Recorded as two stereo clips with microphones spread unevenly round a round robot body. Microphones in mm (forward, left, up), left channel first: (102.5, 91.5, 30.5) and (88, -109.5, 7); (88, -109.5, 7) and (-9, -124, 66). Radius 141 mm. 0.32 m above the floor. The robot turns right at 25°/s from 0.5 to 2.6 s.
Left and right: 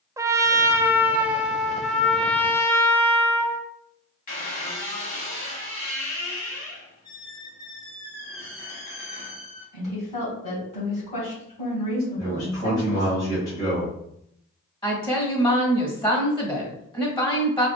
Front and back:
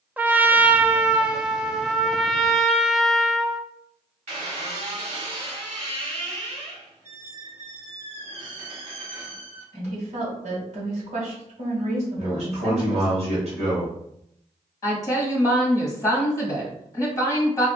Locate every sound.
0.2 s a trumpet: 50° right, 0.5 m; by 3.7 s 5° left, 0.5 m
4.3 s a squeak: 145° left, 1.7 m
9.7 s a woman speaking: 150° left, 2.0 m
12.2 s a man speaking: 160° left, 1.9 m
14.8 s a woman speaking: 20° left, 1.5 m